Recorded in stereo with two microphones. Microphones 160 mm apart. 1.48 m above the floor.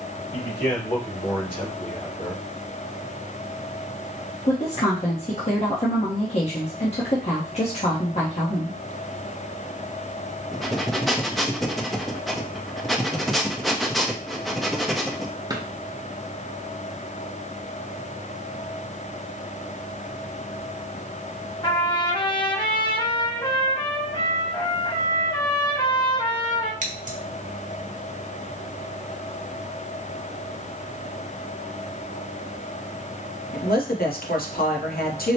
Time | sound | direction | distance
0.3 | a man speaking | 85° left | 1.9 m
4.5 | a woman speaking | 45° left (ahead or behind) | 0.8 m
10.5 | breathing | centre (ahead or behind) | 0.6 m
15.5 | a drawer | 25° right (ahead or behind) | 0.7 m
21.6 | a trumpet | 30° left (ahead or behind) | 0.7 m
26.8 | scissors | 50° right (ahead or behind) | 0.8 m
33.5 | a man speaking | 70° left (ahead or behind) | 0.9 m